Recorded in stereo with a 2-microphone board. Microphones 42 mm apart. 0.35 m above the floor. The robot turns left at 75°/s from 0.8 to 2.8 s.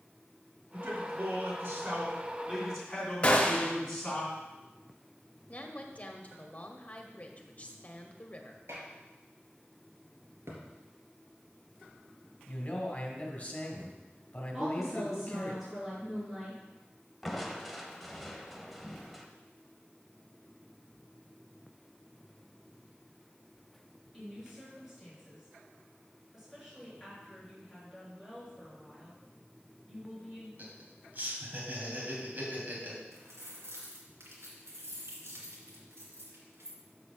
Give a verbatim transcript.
Hun took a pull at the snout, laid his head on the table and sobbed. Nan went down to the long high bridge which spanned the river. You know I have never sang, but I believe that will carry it. Were like moonlight. In new circumstances, especially after you have done well for a while, you will be in...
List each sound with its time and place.
0.7 s a man speaking: 40° right, 3 m; by 4.2 s 170° left, 3 m
3.2 s a gunshot: 25° left (ahead or behind), 1.2 m
5.5 s a woman speaking: 35° left (ahead or behind), 1.2 m
8.7 s dishes clattering: 75° right (ahead or behind), 4.5 m
10.5 s a thud: 80° right, 3 m
12.5 s a man speaking: 30° left (ahead or behind), 2.5 m
14.5 s a woman speaking: 5° right (ahead or behind), 4.5 m
17.2 s crushing: centre (ahead or behind), 1.1 m
24.1 s a woman speaking: 5° right (ahead or behind), 5 m
30.6 s laughter: 45° right (ahead or behind), 2.5 m
33.1 s keys jangling: 80° right, 3 m